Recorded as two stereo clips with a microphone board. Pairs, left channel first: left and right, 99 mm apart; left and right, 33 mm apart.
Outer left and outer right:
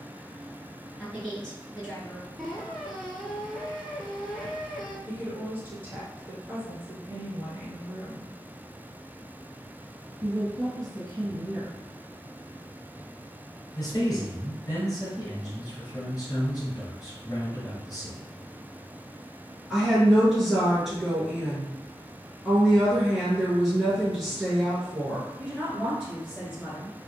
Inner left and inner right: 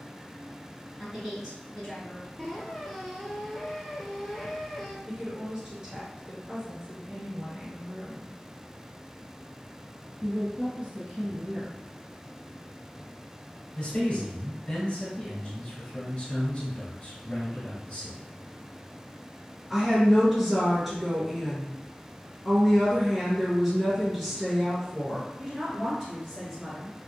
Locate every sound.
1.0 s a woman speaking: centre (ahead or behind), 1.7 m
2.4 s a squeak: centre (ahead or behind), 0.7 m
5.1 s a woman speaking: 25° right (ahead or behind), 1.2 m
10.2 s a woman speaking: 35° right (ahead or behind), 1.5 m
13.8 s a man speaking: 35° left (ahead or behind), 1.3 m
19.7 s a woman speaking: 5° right (ahead or behind), 1.3 m
25.4 s a woman speaking: centre (ahead or behind), 1.6 m